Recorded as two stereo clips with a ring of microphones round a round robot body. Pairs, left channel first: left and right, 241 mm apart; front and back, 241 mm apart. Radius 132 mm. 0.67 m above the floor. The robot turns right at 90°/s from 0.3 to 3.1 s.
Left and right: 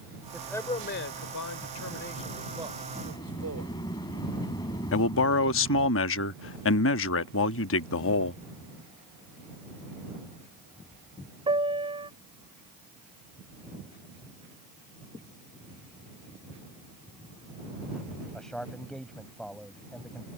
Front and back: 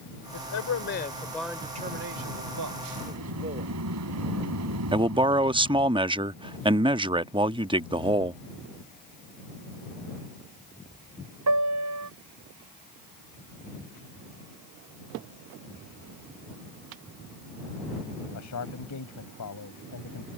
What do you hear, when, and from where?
0.3 s a man speaking: 10° right; by 3.7 s 120° right
3.0 s a sliding door: 155° left; by 5.9 s 165° left
4.9 s a man speaking: 115° left
11.5 s a piano: 160° right
18.3 s a man speaking: straight ahead